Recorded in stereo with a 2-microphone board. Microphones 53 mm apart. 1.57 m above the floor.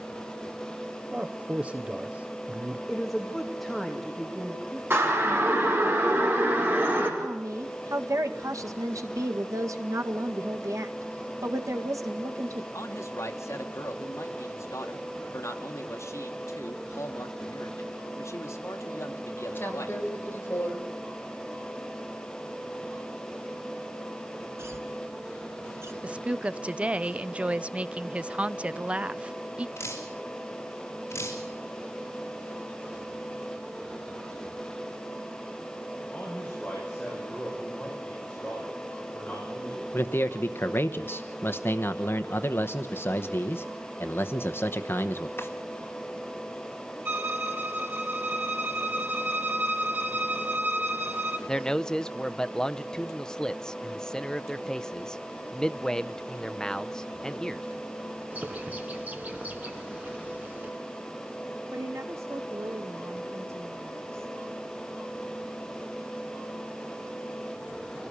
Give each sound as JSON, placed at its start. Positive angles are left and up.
{"t": 1.1, "sound": "a man speaking", "side_deg": -25, "distance_m": 1.0}
{"t": 2.9, "sound": "a woman speaking", "side_deg": 0, "distance_m": 2.0}
{"t": 4.9, "sound": "a siren", "side_deg": -50, "distance_m": 5.5}
{"t": 7.2, "sound": "a woman speaking", "side_deg": -85, "distance_m": 1.9}
{"t": 12.7, "sound": "a man speaking", "side_deg": 65, "distance_m": 2.0}
{"t": 19.6, "sound": "a woman speaking", "side_deg": 40, "distance_m": 6.0}
{"t": 24.6, "sound": "a cough", "side_deg": -55, "distance_m": 1.9}
{"t": 26.0, "sound": "a woman speaking", "side_deg": -25, "distance_m": 0.5}
{"t": 29.8, "sound": "dripping", "side_deg": 55, "distance_m": 6.5}
{"t": 36.1, "sound": "a man speaking", "side_deg": 20, "distance_m": 6.0}
{"t": 39.9, "sound": "a man speaking", "side_deg": 45, "distance_m": 0.9}
{"t": 45.4, "sound": "a drawer", "side_deg": 45, "distance_m": 2.5}
{"t": 47.0, "sound": "a violin", "side_deg": -40, "distance_m": 1.7}
{"t": 51.5, "sound": "a man speaking", "side_deg": 10, "distance_m": 0.5}
{"t": 58.3, "sound": "a bird", "side_deg": -30, "distance_m": 2.5}
{"t": 61.7, "sound": "a woman speaking", "side_deg": -60, "distance_m": 1.1}